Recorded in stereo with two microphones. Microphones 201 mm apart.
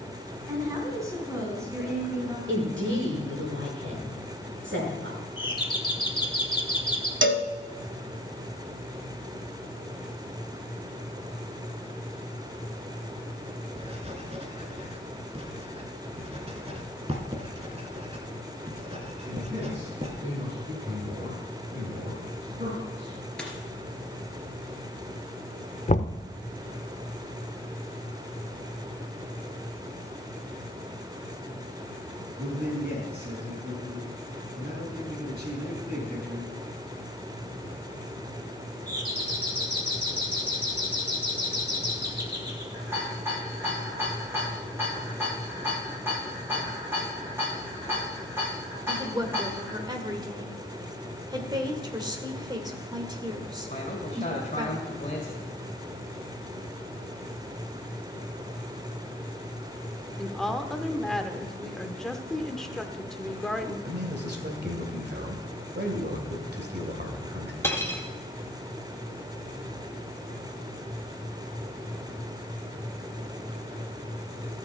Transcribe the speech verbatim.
And how do you suppose you're anything but... Indeed, little whitehead, said the fox. Wept over her every day, had bathed her sweet face with my tears. My uncle child tried to glance at me. In all other matters, we are justly instructed to regard. The man is a swift game looking fellow, ready or quick to steal our own country.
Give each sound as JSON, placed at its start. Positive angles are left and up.
{"t": 0.5, "sound": "a woman speaking", "side_deg": -15, "distance_m": 3.5}
{"t": 2.5, "sound": "a woman speaking", "side_deg": -70, "distance_m": 4.5}
{"t": 5.4, "sound": "a doorbell", "side_deg": 25, "distance_m": 1.2}
{"t": 7.2, "sound": "a cowbell", "side_deg": -70, "distance_m": 0.9}
{"t": 13.8, "sound": "writing", "side_deg": -30, "distance_m": 1.5}
{"t": 19.2, "sound": "a man speaking", "side_deg": -35, "distance_m": 5.5}
{"t": 23.4, "sound": "a dropped coin", "side_deg": 5, "distance_m": 2.5}
{"t": 25.9, "sound": "knocking", "side_deg": 40, "distance_m": 0.5}
{"t": 32.4, "sound": "a man speaking", "side_deg": -55, "distance_m": 5.5}
{"t": 38.9, "sound": "a doorbell", "side_deg": -55, "distance_m": 2.5}
{"t": 42.7, "sound": "a rattle", "side_deg": -10, "distance_m": 6.5}
{"t": 48.9, "sound": "a woman speaking", "side_deg": -20, "distance_m": 1.6}
{"t": 53.7, "sound": "a man speaking", "side_deg": 35, "distance_m": 2.0}
{"t": 60.2, "sound": "a woman speaking", "side_deg": 0, "distance_m": 0.9}
{"t": 63.9, "sound": "a man speaking", "side_deg": -55, "distance_m": 2.0}
{"t": 67.6, "sound": "cutlery clinking", "side_deg": 10, "distance_m": 1.8}